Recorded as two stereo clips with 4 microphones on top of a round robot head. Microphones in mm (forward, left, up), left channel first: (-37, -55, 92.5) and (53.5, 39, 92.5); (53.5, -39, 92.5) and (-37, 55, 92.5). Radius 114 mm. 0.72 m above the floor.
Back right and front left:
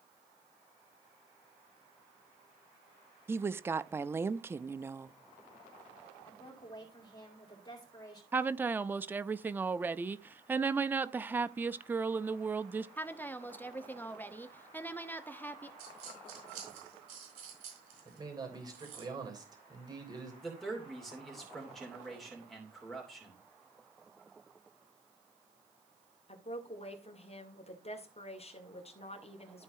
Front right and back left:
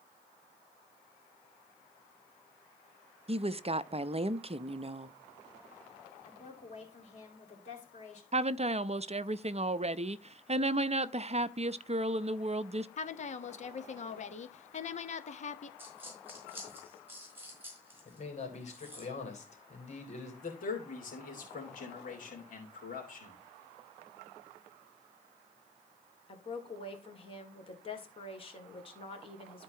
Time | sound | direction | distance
3.3 | a woman speaking | 115° left | 0.6 m
6.2 | a woman speaking | 75° right | 3.5 m
8.3 | a woman speaking | 120° left | 0.6 m
13.0 | a woman speaking | 60° right | 1.0 m
15.8 | a dropped coin | 60° left | 5 m
18.1 | a man speaking | 15° right | 3.5 m
20.4 | a man speaking | 45° right | 3 m
26.3 | a woman speaking | 95° right | 2 m